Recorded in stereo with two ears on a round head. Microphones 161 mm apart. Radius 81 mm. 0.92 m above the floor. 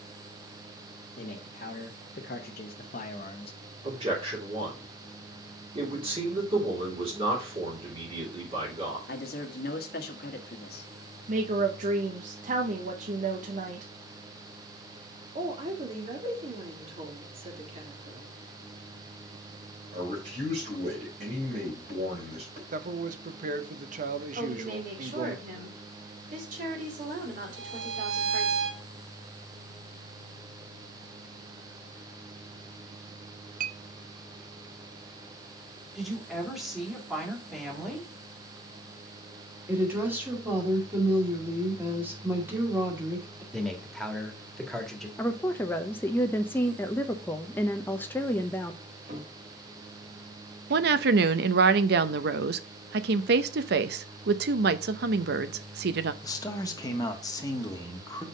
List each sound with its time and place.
1.2 s a man speaking: 55° left (ahead or behind), 1.4 m; by 3.6 s 30° left (ahead or behind), 0.9 m
3.8 s a man speaking: 30° right (ahead or behind), 3 m
9.1 s a man speaking: 60° left (ahead or behind), 1.2 m
11.3 s a woman speaking: 45° right (ahead or behind), 0.9 m
15.3 s a woman speaking: 35° right (ahead or behind), 1.9 m
19.9 s a man speaking: 45° right (ahead or behind), 3.5 m
22.7 s a man speaking: 45° right (ahead or behind), 0.8 m
24.4 s a woman speaking: 50° right (ahead or behind), 3 m
27.6 s a violin: 60° right (ahead or behind), 1.3 m
33.6 s a clink: 45° right (ahead or behind), 0.6 m
36.0 s a woman speaking: centre (ahead or behind), 2.5 m
39.7 s a woman speaking: 10° right (ahead or behind), 2.5 m
43.5 s a man speaking: centre (ahead or behind), 1.4 m
45.2 s a woman speaking: 10° left (ahead or behind), 0.7 m
48.8 s a cupboard door: 50° right (ahead or behind), 2 m
50.7 s a woman speaking: 65° right (ahead or behind), 0.6 m
56.2 s a man speaking: 20° left (ahead or behind), 1.2 m